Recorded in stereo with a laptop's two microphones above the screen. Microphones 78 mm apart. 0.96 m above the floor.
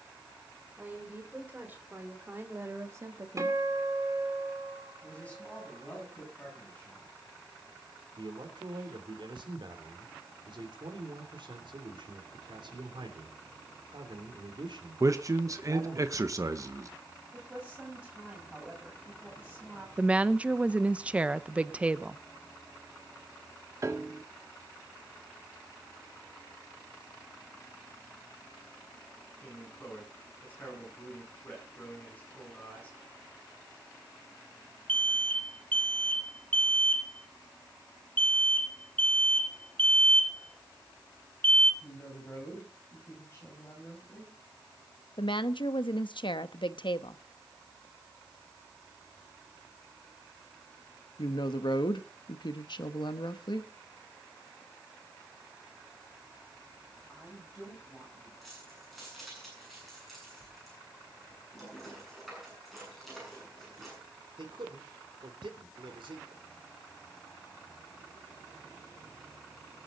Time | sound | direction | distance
0.8 | a woman speaking | 20° right (ahead or behind) | 4 m
3.4 | a guitar | 40° right (ahead or behind) | 2.5 m
5.0 | a man speaking | 20° left (ahead or behind) | 8 m
8.2 | a man speaking | 75° right (ahead or behind) | 3 m
15.0 | a man speaking | 40° right (ahead or behind) | 0.9 m
17.3 | a woman speaking | 15° right (ahead or behind) | 7 m
20.0 | a woman speaking | 15° right (ahead or behind) | 0.8 m
23.8 | a piano | 40° right (ahead or behind) | 1.0 m
29.4 | a man speaking | 20° left (ahead or behind) | 7.5 m
34.9 | an alarm | 15° left (ahead or behind) | 1.1 m
41.8 | a woman speaking | 30° left (ahead or behind) | 7 m
45.2 | a woman speaking | 75° left (ahead or behind) | 0.9 m
51.2 | a woman speaking | 65° left (ahead or behind) | 1.0 m
57.1 | a woman speaking | 5° left (ahead or behind) | 6.5 m
58.4 | keys jangling | centre (ahead or behind) | 7.5 m
64.4 | a man speaking | 85° right | 2.5 m